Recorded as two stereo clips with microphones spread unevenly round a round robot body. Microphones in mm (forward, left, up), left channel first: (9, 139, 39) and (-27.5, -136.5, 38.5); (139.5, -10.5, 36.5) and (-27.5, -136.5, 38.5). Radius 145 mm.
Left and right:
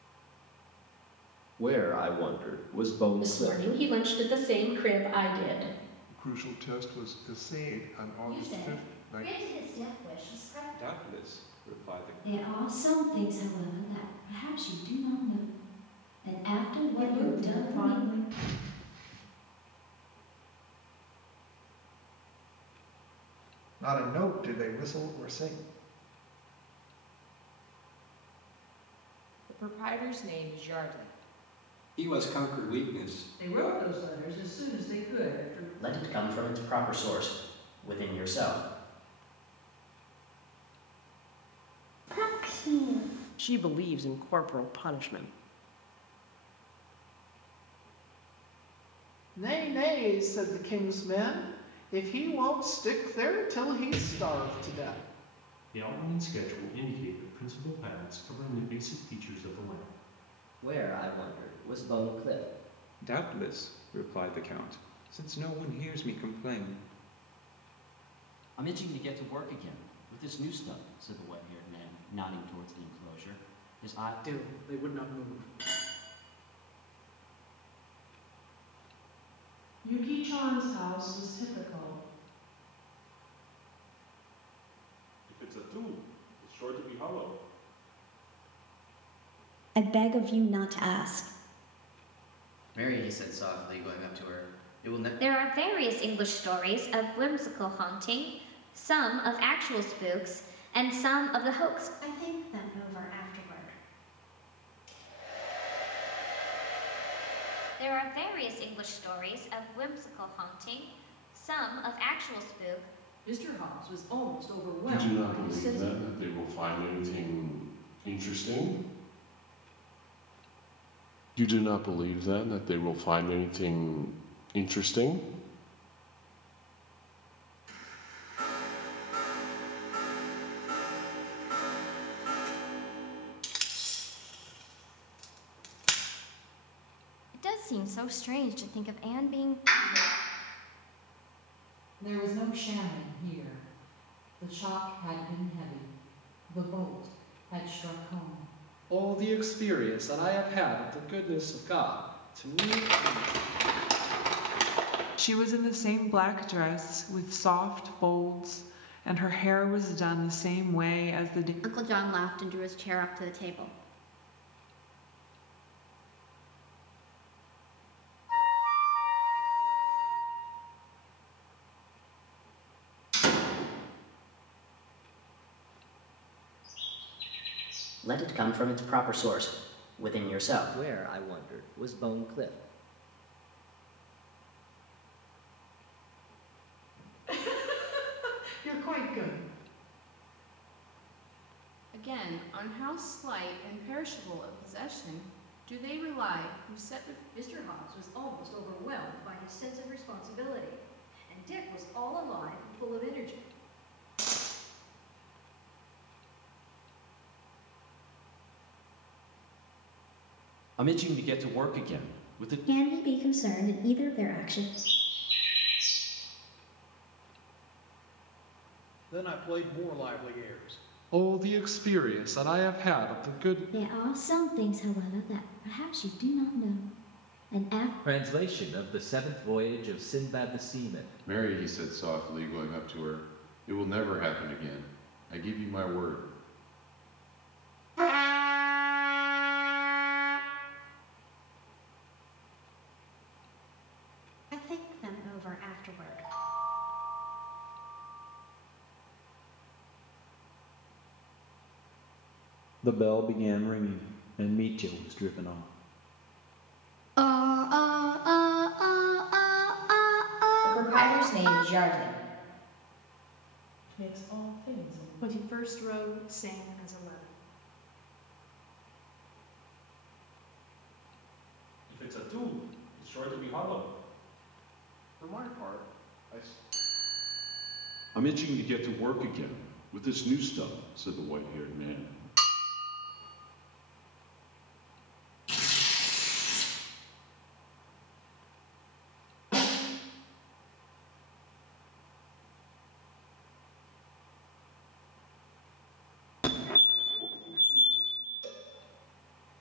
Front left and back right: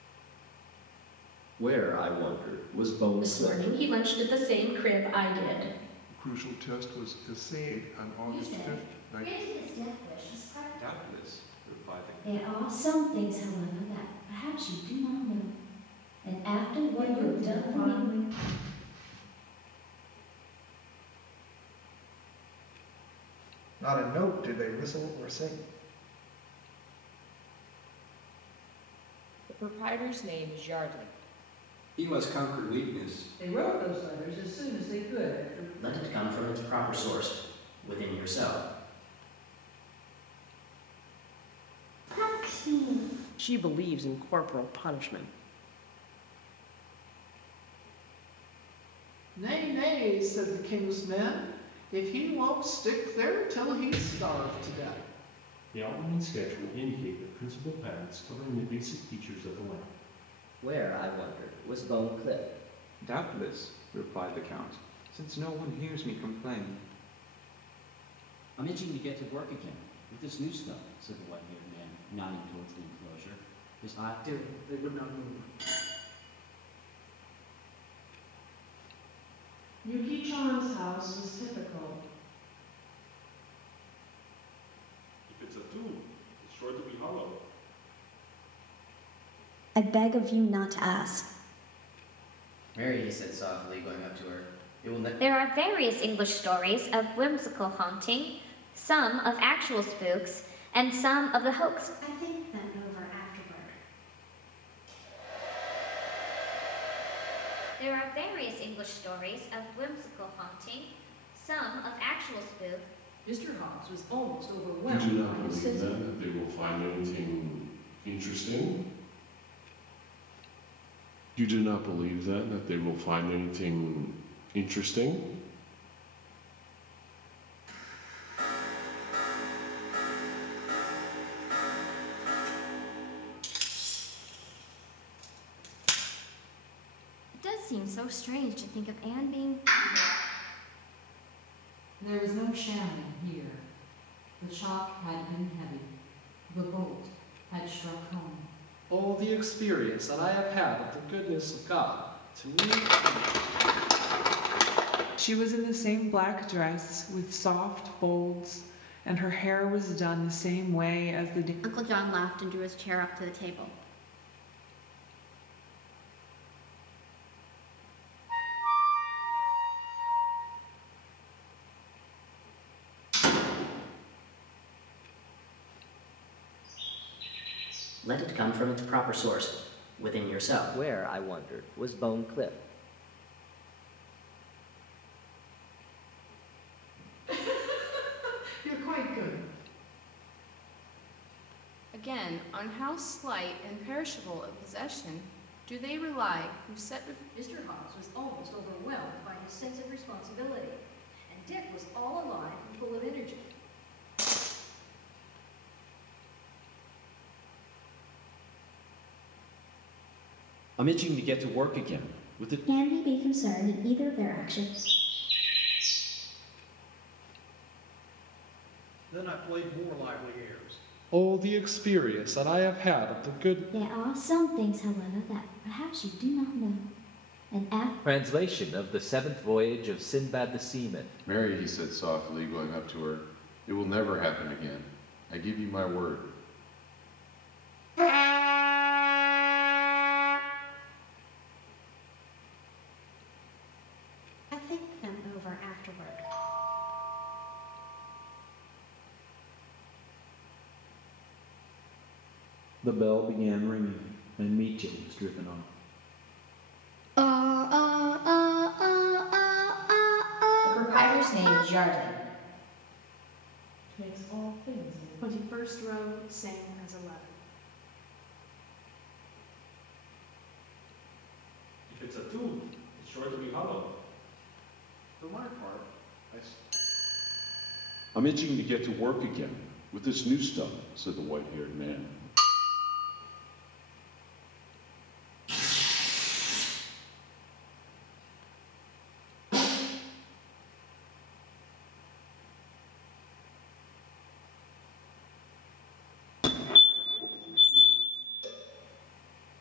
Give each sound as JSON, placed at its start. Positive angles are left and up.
{"t": 1.6, "sound": "a man speaking", "azimuth_deg": -165, "distance_m": 1.4}
{"t": 3.2, "sound": "a woman speaking", "azimuth_deg": -165, "distance_m": 2.5}
{"t": 6.1, "sound": "a man speaking", "azimuth_deg": 55, "distance_m": 1.0}
{"t": 8.2, "sound": "a woman speaking", "azimuth_deg": 175, "distance_m": 5.5}
{"t": 10.7, "sound": "a man speaking", "azimuth_deg": -165, "distance_m": 1.9}
{"t": 12.2, "sound": "a woman speaking", "azimuth_deg": 125, "distance_m": 5.0}
{"t": 17.0, "sound": "a woman speaking", "azimuth_deg": 170, "distance_m": 5.5}
{"t": 18.3, "sound": "a thud", "azimuth_deg": -155, "distance_m": 1.0}
{"t": 23.8, "sound": "a man speaking", "azimuth_deg": -125, "distance_m": 4.0}
{"t": 29.5, "sound": "a woman speaking", "azimuth_deg": -85, "distance_m": 1.5}
{"t": 32.0, "sound": "a man speaking", "azimuth_deg": 150, "distance_m": 2.5}
{"t": 33.4, "sound": "a woman speaking", "azimuth_deg": 120, "distance_m": 3.0}
{"t": 35.8, "sound": "a man speaking", "azimuth_deg": 160, "distance_m": 5.5}
{"t": 42.1, "sound": "a child speaking", "azimuth_deg": 180, "distance_m": 1.8}
{"t": 43.4, "sound": "a woman speaking", "azimuth_deg": 50, "distance_m": 0.6}
{"t": 49.4, "sound": "a woman speaking", "azimuth_deg": 165, "distance_m": 1.7}
{"t": 53.9, "sound": "an explosion", "azimuth_deg": -155, "distance_m": 0.8}
{"t": 55.7, "sound": "a man speaking", "azimuth_deg": 115, "distance_m": 4.0}
{"t": 60.6, "sound": "a man speaking", "azimuth_deg": -115, "distance_m": 1.5}
{"t": 63.0, "sound": "a man speaking", "azimuth_deg": 135, "distance_m": 1.0}
{"t": 68.6, "sound": "a man speaking", "azimuth_deg": 95, "distance_m": 1.7}
{"t": 74.2, "sound": "a man speaking", "azimuth_deg": 170, "distance_m": 3.5}
{"t": 75.6, "sound": "a clink", "azimuth_deg": 165, "distance_m": 6.0}
{"t": 79.8, "sound": "a woman speaking", "azimuth_deg": 115, "distance_m": 2.5}
{"t": 85.3, "sound": "a man speaking", "azimuth_deg": -170, "distance_m": 6.0}
{"t": 89.8, "sound": "a woman speaking", "azimuth_deg": -105, "distance_m": 0.8}
{"t": 92.8, "sound": "a man speaking", "azimuth_deg": 110, "distance_m": 2.0}
{"t": 95.2, "sound": "a woman speaking", "azimuth_deg": -60, "distance_m": 1.4}
{"t": 102.0, "sound": "a woman speaking", "azimuth_deg": 155, "distance_m": 5.5}
{"t": 104.9, "sound": "a hair dryer", "azimuth_deg": 115, "distance_m": 5.5}
{"t": 107.8, "sound": "a woman speaking", "azimuth_deg": 95, "distance_m": 1.2}
{"t": 113.2, "sound": "a woman speaking", "azimuth_deg": -130, "distance_m": 4.0}
{"t": 114.9, "sound": "a man speaking", "azimuth_deg": 155, "distance_m": 5.5}
{"t": 121.4, "sound": "a man speaking", "azimuth_deg": 155, "distance_m": 0.6}
{"t": 127.7, "sound": "a chime", "azimuth_deg": -125, "distance_m": 4.0}
{"t": 133.4, "sound": "tape being pulled", "azimuth_deg": 170, "distance_m": 0.7}
{"t": 137.3, "sound": "a woman speaking", "azimuth_deg": 65, "distance_m": 0.6}
{"t": 139.7, "sound": "a clap", "azimuth_deg": 170, "distance_m": 5.0}
{"t": 142.0, "sound": "a woman speaking", "azimuth_deg": -170, "distance_m": 5.0}
{"t": 148.9, "sound": "a man speaking", "azimuth_deg": -150, "distance_m": 1.9}
{"t": 152.6, "sound": "crumpling", "azimuth_deg": -35, "distance_m": 1.1}
{"t": 155.2, "sound": "a woman speaking", "azimuth_deg": 70, "distance_m": 0.7}
{"t": 161.6, "sound": "a woman speaking", "azimuth_deg": -140, "distance_m": 0.9}
{"t": 168.3, "sound": "a flute", "azimuth_deg": 125, "distance_m": 2.5}
{"t": 173.1, "sound": "a door slam", "azimuth_deg": -140, "distance_m": 2.0}
{"t": 176.6, "sound": "a bird", "azimuth_deg": 115, "distance_m": 3.0}
{"t": 178.0, "sound": "a man speaking", "azimuth_deg": -170, "distance_m": 1.8}
{"t": 180.7, "sound": "a man speaking", "azimuth_deg": -45, "distance_m": 0.6}
{"t": 187.0, "sound": "a giggle", "azimuth_deg": 165, "distance_m": 3.0}
{"t": 191.9, "sound": "a woman speaking", "azimuth_deg": -50, "distance_m": 1.6}
{"t": 197.3, "sound": "a woman speaking", "azimuth_deg": -140, "distance_m": 4.0}
{"t": 204.2, "sound": "a dropped coin", "azimuth_deg": -65, "distance_m": 1.9}
{"t": 210.8, "sound": "a man speaking", "azimuth_deg": -90, "distance_m": 1.1}
{"t": 212.7, "sound": "a woman speaking", "azimuth_deg": 140, "distance_m": 1.5}
{"t": 214.7, "sound": "a bird", "azimuth_deg": 160, "distance_m": 5.0}
{"t": 219.1, "sound": "a man speaking", "azimuth_deg": 155, "distance_m": 1.4}
{"t": 221.1, "sound": "a man speaking", "azimuth_deg": -95, "distance_m": 0.8}
{"t": 223.7, "sound": "a woman speaking", "azimuth_deg": 125, "distance_m": 1.2}
{"t": 228.1, "sound": "a man speaking", "azimuth_deg": -55, "distance_m": 0.8}
{"t": 231.3, "sound": "a man speaking", "azimuth_deg": -35, "distance_m": 2.0}
{"t": 238.0, "sound": "a trumpet", "azimuth_deg": -20, "distance_m": 1.5}
{"t": 244.5, "sound": "a woman speaking", "azimuth_deg": -25, "distance_m": 1.7}
{"t": 246.1, "sound": "a chime", "azimuth_deg": -90, "distance_m": 2.0}
{"t": 252.8, "sound": "a man speaking", "azimuth_deg": 150, "distance_m": 0.5}
{"t": 257.2, "sound": "singing", "azimuth_deg": -110, "distance_m": 0.6}
{"t": 260.6, "sound": "a woman speaking", "azimuth_deg": -160, "distance_m": 3.5}
{"t": 263.9, "sound": "a woman speaking", "azimuth_deg": 105, "distance_m": 1.8}
{"t": 265.2, "sound": "a woman speaking", "azimuth_deg": 145, "distance_m": 1.7}
{"t": 271.9, "sound": "a man speaking", "azimuth_deg": 155, "distance_m": 5.5}
{"t": 275.2, "sound": "a man speaking", "azimuth_deg": 180, "distance_m": 6.0}
{"t": 276.7, "sound": "a chime", "azimuth_deg": -85, "distance_m": 2.0}
{"t": 278.1, "sound": "a man speaking", "azimuth_deg": -75, "distance_m": 1.8}
{"t": 282.4, "sound": "a bell", "azimuth_deg": -150, "distance_m": 1.4}
{"t": 285.5, "sound": "tearing paper", "azimuth_deg": 150, "distance_m": 1.6}
{"t": 289.5, "sound": "a snare drum", "azimuth_deg": 165, "distance_m": 5.5}
{"t": 296.4, "sound": "a fire alarm", "azimuth_deg": 10, "distance_m": 1.2}
{"t": 298.4, "sound": "a cowbell", "azimuth_deg": -80, "distance_m": 2.5}